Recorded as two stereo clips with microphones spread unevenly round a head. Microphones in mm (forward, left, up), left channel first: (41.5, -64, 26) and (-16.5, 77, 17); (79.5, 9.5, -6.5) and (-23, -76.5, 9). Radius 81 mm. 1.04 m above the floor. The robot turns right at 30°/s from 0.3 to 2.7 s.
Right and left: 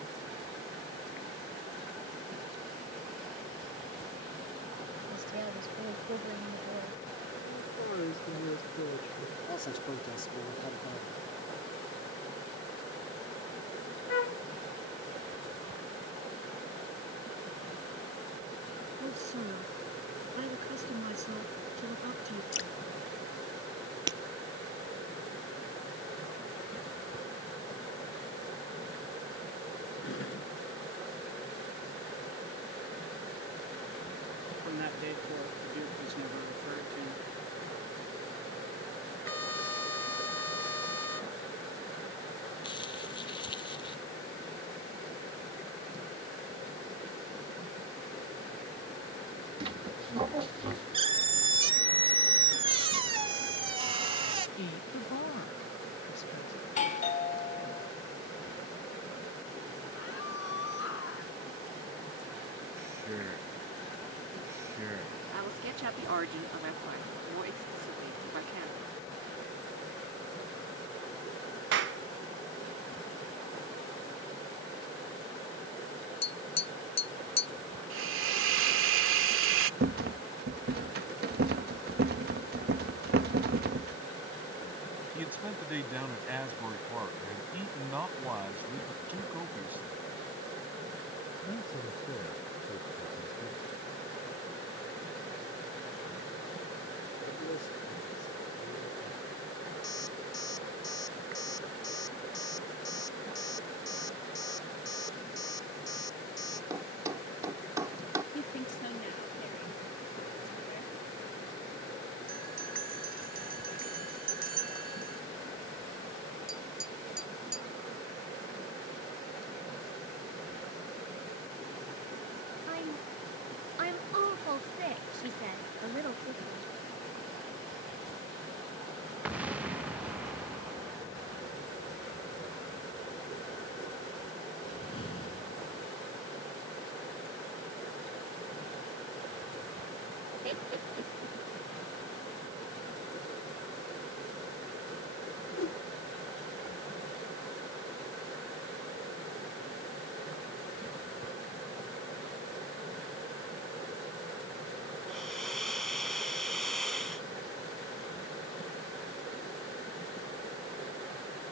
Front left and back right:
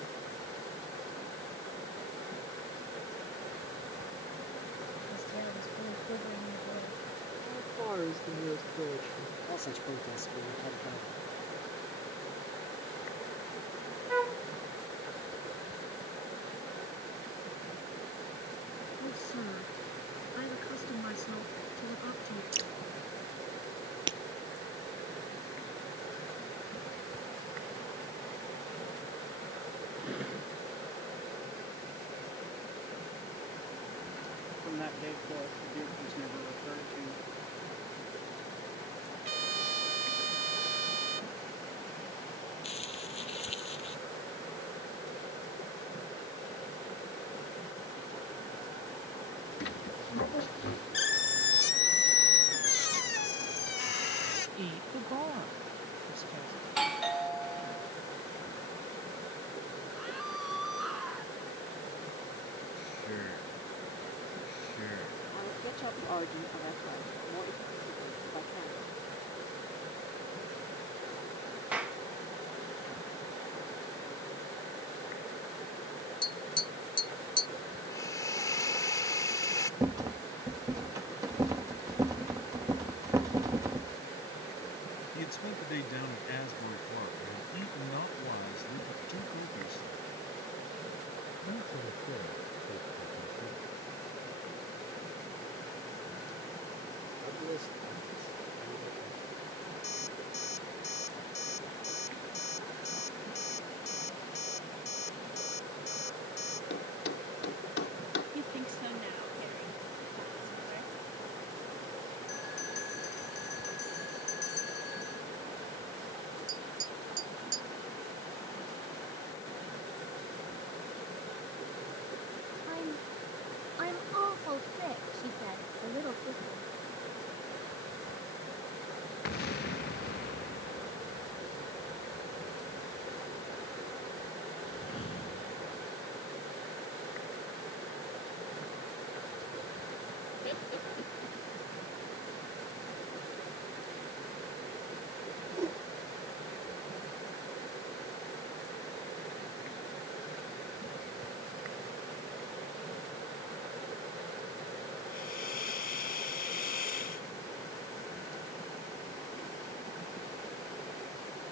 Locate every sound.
5.1 s a woman speaking: 75° left
7.4 s a woman speaking: 50° right
9.5 s a man speaking: 5° right
14.1 s a flute: 60° right
19.0 s a woman speaking: 65° left
22.5 s dripping: 90° right
24.1 s breaking glass: 175° left
30.0 s a drawer: 60° right
34.6 s a man speaking: 135° left
39.2 s a trumpet: 140° right
42.6 s crumpling: 5° right
49.6 s a squeak: 55° left
54.6 s a woman speaking: 85° right
56.6 s a doorbell: 45° right
59.9 s a scream: 50° right
62.8 s a man speaking: 40° left
65.3 s a woman speaking: 105° left
71.7 s a clap: 135° left
76.2 s tapping: 10° right
77.9 s a hiss: 115° left
79.8 s a rattle: 145° left
85.1 s a man speaking: 30° left
91.4 s a man speaking: straight ahead
97.2 s a man speaking: 85° right
99.8 s an alarm clock: straight ahead
106.7 s a thud: 40° left
108.3 s a woman speaking: 115° right
112.3 s a bell: 75° left
116.5 s tapping: 160° right
122.7 s a woman speaking: 150° left
129.2 s an explosion: 30° left
134.6 s a whoosh: 10° right
140.4 s laughter: 75° left
145.5 s a whoosh: 70° right
155.1 s a hiss: 20° left